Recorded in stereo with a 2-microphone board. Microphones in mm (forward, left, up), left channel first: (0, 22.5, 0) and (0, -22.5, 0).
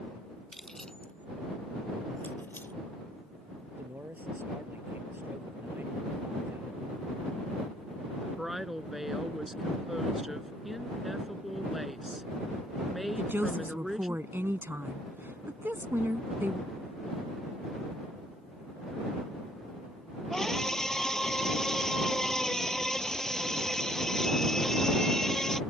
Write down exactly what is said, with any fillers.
Dolores and startling came a stroke from Lady. Bridal veil was composed of ineffable lace, made the Josephs from an original... will pour at any time, but this winter they...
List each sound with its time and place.
0.5 s keys jangling: centre (ahead or behind); by 2.8 s 55° left (ahead or behind)
3.8 s a man speaking: 50° right (ahead or behind)
8.2 s a woman speaking: 5° right (ahead or behind)
13.2 s a woman speaking: 55° right (ahead or behind)
20.3 s a scream: 15° left (ahead or behind)